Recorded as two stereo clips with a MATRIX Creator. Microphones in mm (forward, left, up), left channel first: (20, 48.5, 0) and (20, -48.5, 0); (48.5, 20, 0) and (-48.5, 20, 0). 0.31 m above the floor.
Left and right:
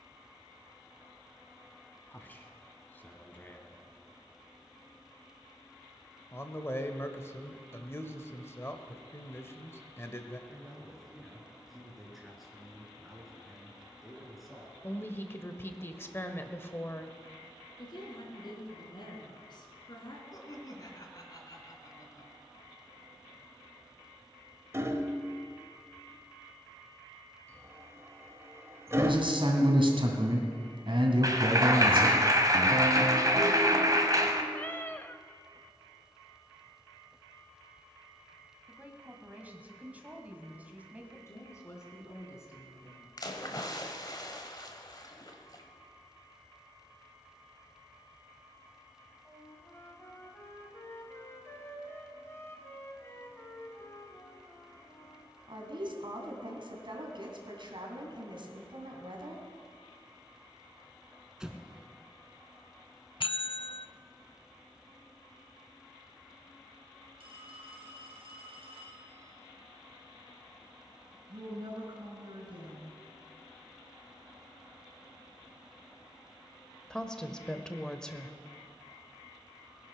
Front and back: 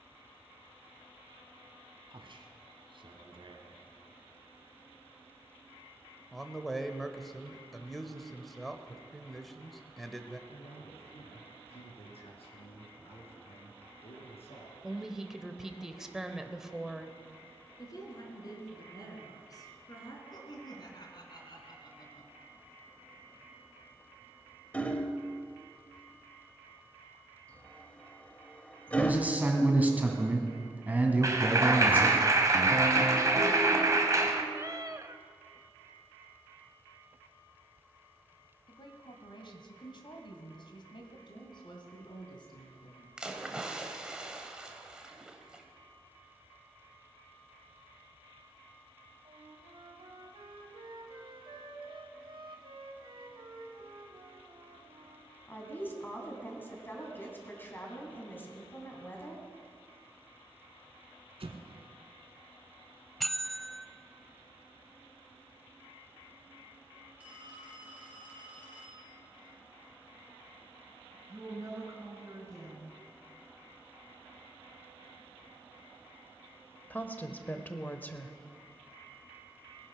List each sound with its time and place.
2.1 s a man speaking: 160° left, 1.9 m
6.3 s a man speaking: 85° left, 1.1 m
10.5 s a man speaking: straight ahead, 3.5 m
14.8 s a woman speaking: 100° left, 0.9 m
17.8 s a woman speaking: 50° left, 3 m
20.3 s laughter: 40° left, 3 m
24.7 s hammering: 65° right, 1.1 m
29.0 s a man speaking: 110° right, 2.5 m
31.2 s a clap: 130° right, 1.6 m
34.5 s a cat meowing: 150° left, 0.5 m
38.7 s a woman speaking: 20° right, 1.9 m
41.3 s a woman speaking: 30° left, 3.5 m
43.2 s a splash: 100° left, 1.6 m
49.2 s a flute: 150° left, 1.5 m
55.5 s a woman speaking: 65° right, 2.5 m
61.4 s an explosion: 175° right, 1.3 m
63.2 s a bell: 90° left, 0.5 m
67.2 s a phone ringing: 105° right, 3 m
71.3 s a woman speaking: 120° right, 4 m
76.9 s a woman speaking: 20° left, 0.8 m